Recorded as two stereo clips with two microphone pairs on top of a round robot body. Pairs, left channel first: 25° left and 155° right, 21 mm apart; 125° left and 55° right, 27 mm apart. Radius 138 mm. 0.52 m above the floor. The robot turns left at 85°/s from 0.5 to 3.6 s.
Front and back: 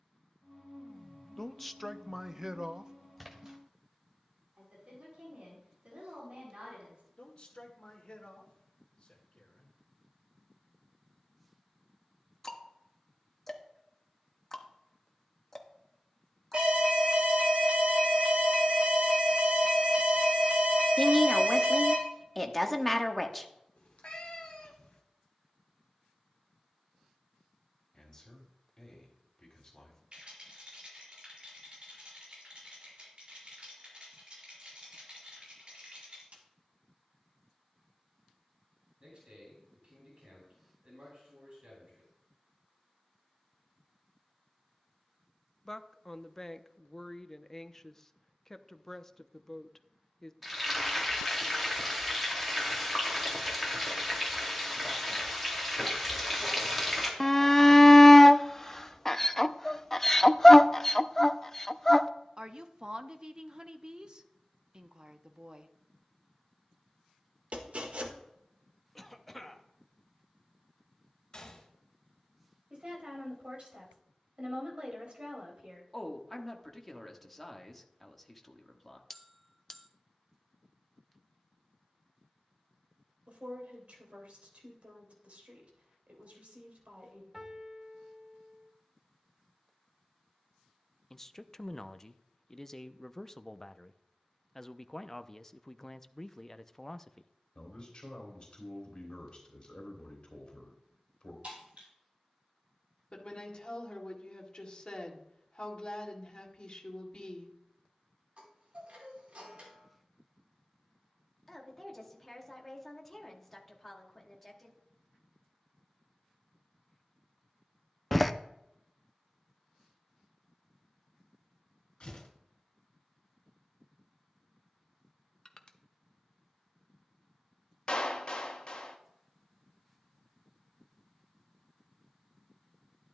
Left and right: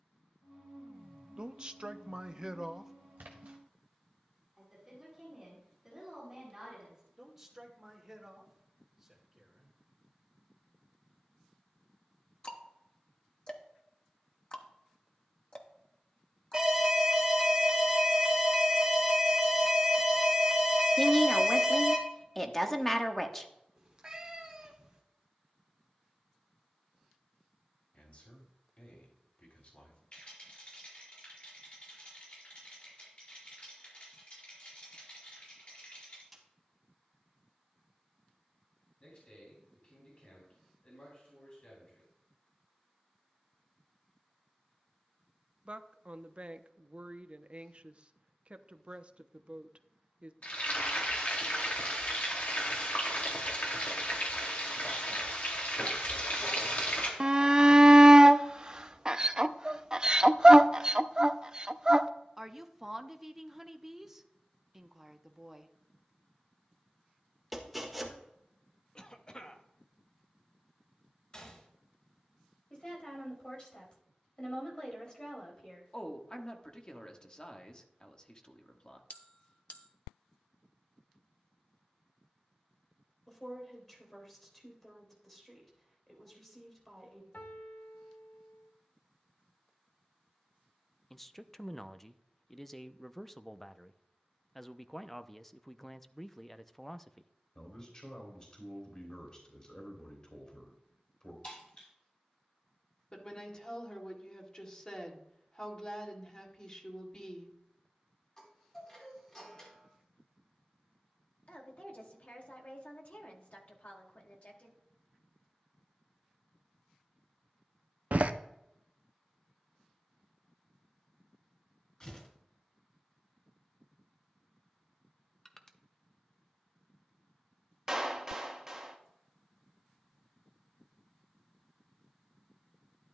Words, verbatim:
Don't strike my head off. As the fiddler came in, the little old man nodded and said, "Don't strike my head off," said Karen. Singing or whistling, it doesn't matter which. Answer A, because life. Next day, the king decamped and marched towards Daventry. Buck, on the bank, worried and anxious, kept abreast of the boat. His Are you fond of eating honeybees? Inquired the boy. He sat down on the porch steps, and a moment later Estrella appeared. "Oh, I'm not particular as to size," Alice hastily replied. Before it had traversed two-thirds of the street, it was received by a... In strict terminology, it is a reversible battery, as will be quite obvious if we glance briefly at its philosophy. Now this child was too old to be nursed, as everybody told her, for... But when I tell her what you have just said, how glad and happy she will be. Oh, but they're just a parasite raised on the Terrans, Doctor Paula Quinton objected.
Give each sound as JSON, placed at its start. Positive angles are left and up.
{"t": 1.4, "sound": "a man speaking", "azimuth_deg": -20, "distance_m": 0.7}
{"t": 3.2, "sound": "a splash", "azimuth_deg": -65, "distance_m": 0.5}
{"t": 4.6, "sound": "a woman speaking", "azimuth_deg": -145, "distance_m": 5.5}
{"t": 7.2, "sound": "a man speaking", "azimuth_deg": 25, "distance_m": 1.8}
{"t": 12.4, "sound": "ticking", "azimuth_deg": 85, "distance_m": 1.4}
{"t": 16.5, "sound": "an alarm", "azimuth_deg": -135, "distance_m": 4.5}
{"t": 21.0, "sound": "a woman speaking", "azimuth_deg": 85, "distance_m": 1.2}
{"t": 23.8, "sound": "a cat meowing", "azimuth_deg": 0, "distance_m": 0.9}
{"t": 27.9, "sound": "a man speaking", "azimuth_deg": 90, "distance_m": 5.0}
{"t": 30.1, "sound": "a rattle", "azimuth_deg": 165, "distance_m": 5.0}
{"t": 36.3, "sound": "a snare drum", "azimuth_deg": -145, "distance_m": 1.7}
{"t": 39.0, "sound": "a man speaking", "azimuth_deg": 165, "distance_m": 3.5}
{"t": 45.6, "sound": "a woman speaking", "azimuth_deg": -35, "distance_m": 0.7}
{"t": 50.4, "sound": "frying", "azimuth_deg": 120, "distance_m": 2.5}
{"t": 57.2, "sound": "a shout", "azimuth_deg": -20, "distance_m": 0.6}
{"t": 62.4, "sound": "a woman speaking", "azimuth_deg": -140, "distance_m": 0.8}
{"t": 67.5, "sound": "chopping", "azimuth_deg": -150, "distance_m": 1.5}
{"t": 69.0, "sound": "a cough", "azimuth_deg": 100, "distance_m": 1.2}
{"t": 71.3, "sound": "a gunshot", "azimuth_deg": 75, "distance_m": 2.5}
{"t": 72.7, "sound": "a woman speaking", "azimuth_deg": 175, "distance_m": 4.0}
{"t": 75.9, "sound": "a man speaking", "azimuth_deg": 100, "distance_m": 1.4}
{"t": 79.1, "sound": "a bell", "azimuth_deg": 100, "distance_m": 0.9}
{"t": 83.3, "sound": "a woman speaking", "azimuth_deg": -155, "distance_m": 3.5}
{"t": 87.3, "sound": "a piano", "azimuth_deg": 130, "distance_m": 1.1}
{"t": 91.1, "sound": "a man speaking", "azimuth_deg": 70, "distance_m": 0.7}
{"t": 97.5, "sound": "a man speaking", "azimuth_deg": 65, "distance_m": 3.0}
{"t": 101.4, "sound": "breaking glass", "azimuth_deg": 180, "distance_m": 5.5}
{"t": 103.1, "sound": "a woman speaking", "azimuth_deg": 65, "distance_m": 2.0}
{"t": 108.4, "sound": "a chime", "azimuth_deg": -170, "distance_m": 4.0}
{"t": 111.5, "sound": "a woman speaking", "azimuth_deg": 105, "distance_m": 2.5}
{"t": 118.1, "sound": "a door slam", "azimuth_deg": -60, "distance_m": 0.6}
{"t": 122.0, "sound": "tearing paper", "azimuth_deg": 65, "distance_m": 3.0}
{"t": 125.5, "sound": "crushing", "azimuth_deg": 60, "distance_m": 1.0}
{"t": 127.9, "sound": "a clap", "azimuth_deg": 15, "distance_m": 1.4}